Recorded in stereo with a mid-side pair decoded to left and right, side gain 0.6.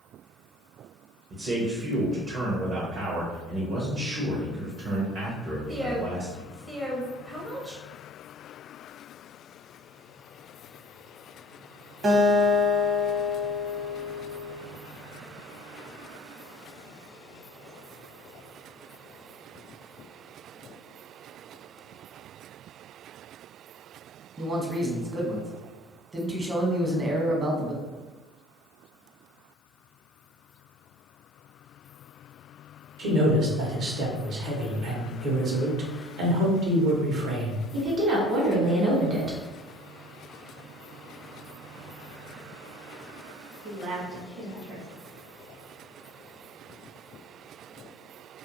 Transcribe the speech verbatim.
It saved fuel to turn without power, and he wasn't sure he could have turned after it without blasting. Theo, how much? He wants reasons, good ones. Didn't you show him he was in error about the... She noticed that his step was heavy and irresolute, and hoped he would refrain. He picked it up orderly and opened it. He laughed and hit at her.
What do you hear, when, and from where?
1.3 s a man speaking: 45° right, 0.8 m
5.7 s a woman speaking: 30° right, 0.7 m
12.0 s a guitar: 30° right, 0.9 m
24.4 s a man speaking: 30° right, 0.9 m
33.0 s a man speaking: 60° right, 1.0 m
37.7 s a woman speaking: 45° right, 1.3 m
43.6 s a woman speaking: 40° right, 0.9 m